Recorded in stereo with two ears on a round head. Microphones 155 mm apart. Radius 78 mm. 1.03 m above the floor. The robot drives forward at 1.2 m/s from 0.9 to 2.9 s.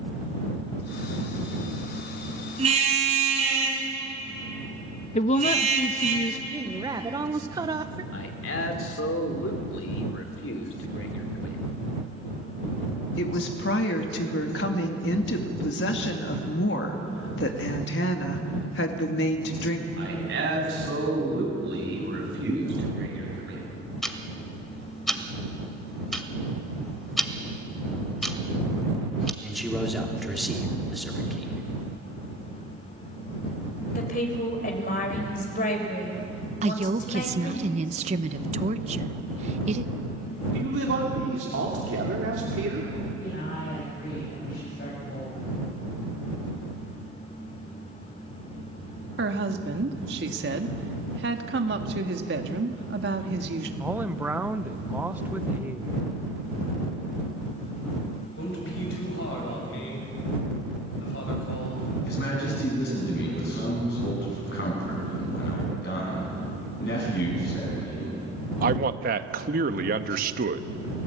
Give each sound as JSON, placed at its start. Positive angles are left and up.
{"t": 2.6, "sound": "a car horn", "side_deg": -35, "distance_m": 4.5}
{"t": 5.2, "sound": "a woman speaking", "side_deg": 40, "distance_m": 0.8}
{"t": 6.5, "sound": "a woman speaking", "side_deg": -20, "distance_m": 0.8}
{"t": 8.1, "sound": "a man speaking", "side_deg": 80, "distance_m": 3.0}
{"t": 13.2, "sound": "a woman speaking", "side_deg": 70, "distance_m": 2.0}
{"t": 20.0, "sound": "a man speaking", "side_deg": -70, "distance_m": 8.5}
{"t": 24.0, "sound": "ticking", "side_deg": 0, "distance_m": 1.6}
{"t": 29.4, "sound": "a man speaking", "side_deg": 0, "distance_m": 2.5}
{"t": 34.0, "sound": "a woman speaking", "side_deg": 50, "distance_m": 4.0}
{"t": 36.6, "sound": "a woman speaking", "side_deg": -40, "distance_m": 0.9}
{"t": 40.5, "sound": "a man speaking", "side_deg": -75, "distance_m": 2.5}
{"t": 43.2, "sound": "a man speaking", "side_deg": 55, "distance_m": 7.0}
{"t": 49.2, "sound": "a woman speaking", "side_deg": -65, "distance_m": 1.9}
{"t": 53.8, "sound": "a man speaking", "side_deg": -10, "distance_m": 0.6}
{"t": 58.4, "sound": "a man speaking", "side_deg": 80, "distance_m": 6.5}
{"t": 62.1, "sound": "a man speaking", "side_deg": 65, "distance_m": 8.5}
{"t": 68.6, "sound": "a man speaking", "side_deg": -55, "distance_m": 1.0}